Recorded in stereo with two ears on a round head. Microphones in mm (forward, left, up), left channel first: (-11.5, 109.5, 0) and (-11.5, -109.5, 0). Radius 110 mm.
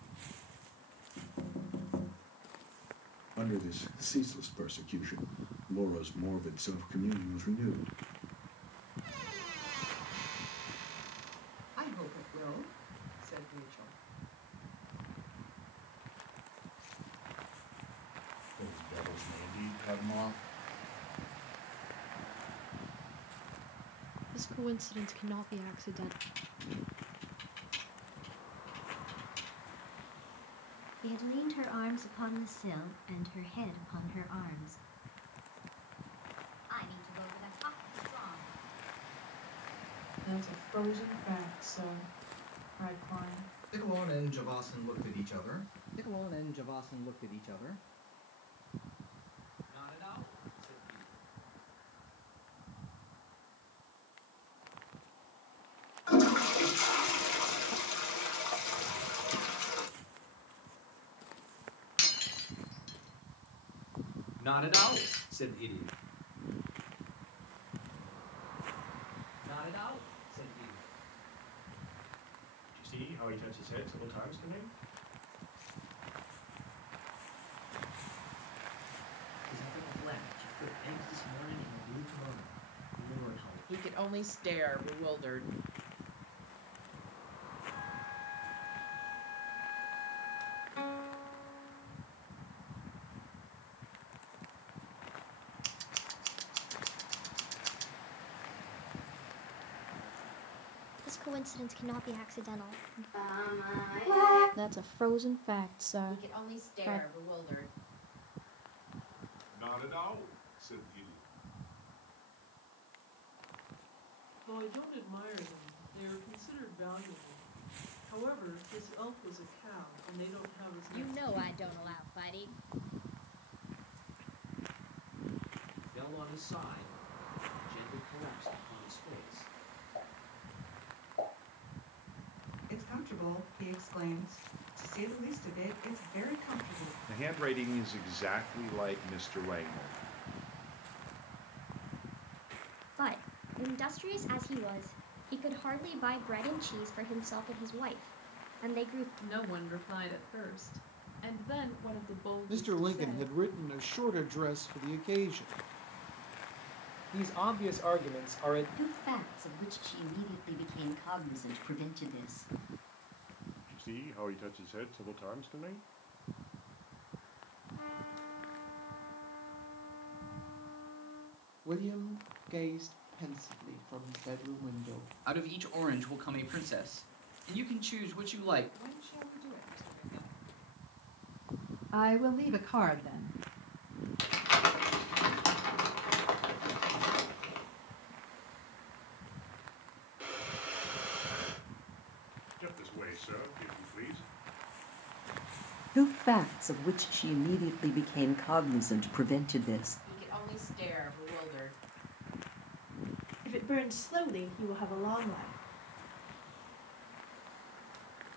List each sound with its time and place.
1.2 s knocking: 60° left (ahead or behind), 1.7 m
3.4 s a man speaking: 30° left (ahead or behind), 2 m
9.0 s a squeak: 55° right (ahead or behind), 1.2 m
11.8 s a woman speaking: 80° right, 1.6 m
18.6 s a man speaking: 70° left (ahead or behind), 4 m
24.3 s a woman speaking: 30° right (ahead or behind), 0.5 m
26.2 s typing on a keyboard: 75° left (ahead or behind), 4.5 m
31.0 s a woman speaking: 75° left (ahead or behind), 1.3 m
36.7 s a woman speaking: 75° left (ahead or behind), 5.5 m
40.2 s a woman speaking: 70° left (ahead or behind), 4.5 m
43.7 s a man speaking: 65° left (ahead or behind), 4 m
46.0 s a man speaking: 40° left (ahead or behind), 0.7 m
49.7 s a man speaking: 85° left, 5 m
56.1 s a toilet flushing: 85° left, 1.0 m
62.0 s breaking glass: 70° left (ahead or behind), 2.5 m
64.4 s a man speaking: 60° left (ahead or behind), 2.5 m
69.4 s a man speaking: 50° left (ahead or behind), 2.5 m
72.7 s a man speaking: 85° left, 5.5 m
79.5 s a man speaking: 60° left (ahead or behind), 5.5 m
83.7 s a woman speaking: 50° right (ahead or behind), 1.2 m
87.7 s a flute: 60° left (ahead or behind), 4.5 m
90.8 s a guitar: 55° left (ahead or behind), 1.5 m
95.6 s scissors: 50° right (ahead or behind), 0.7 m
101.1 s a woman speaking: centre (ahead or behind), 0.6 m
103.1 s singing: 60° left (ahead or behind), 2.5 m
104.6 s a woman speaking: 20° right (ahead or behind), 0.6 m
106.1 s a woman speaking: 80° left, 5 m
109.5 s a man speaking: 75° left (ahead or behind), 6.5 m
114.5 s a woman speaking: 75° left (ahead or behind), 6.5 m
120.9 s a woman speaking: 40° left (ahead or behind), 0.7 m
125.7 s a man speaking: 75° left (ahead or behind), 4.5 m
128.4 s a pop: 50° left (ahead or behind), 4.5 m
132.7 s a woman speaking: 65° left (ahead or behind), 5.5 m
137.1 s a man speaking: centre (ahead or behind), 0.9 m
143.0 s a woman speaking: 40° right (ahead or behind), 1.2 m
149.2 s a woman speaking: 55° left (ahead or behind), 2 m
152.5 s a man speaking: 25° right (ahead or behind), 0.8 m
157.1 s a man speaking: 5° left (ahead or behind), 1.1 m
158.8 s a woman speaking: 80° left, 1.8 m
163.6 s a man speaking: 5° left (ahead or behind), 0.7 m
167.8 s a trumpet: 75° left (ahead or behind), 5.5 m
171.7 s a woman speaking: 20° right (ahead or behind), 1.9 m
175.3 s a man speaking: 70° right (ahead or behind), 1.5 m
178.8 s a woman speaking: 75° left (ahead or behind), 6 m
181.9 s a woman speaking: 70° right (ahead or behind), 0.8 m
184.2 s crumpling: 85° left, 2 m
190.2 s breathing: 5° right (ahead or behind), 1.3 m
192.6 s a man speaking: 55° left (ahead or behind), 2.5 m
195.9 s a woman speaking: 10° left (ahead or behind), 0.8 m
200.1 s a woman speaking: 75° left (ahead or behind), 7 m
203.4 s a woman speaking: 30° left (ahead or behind), 2 m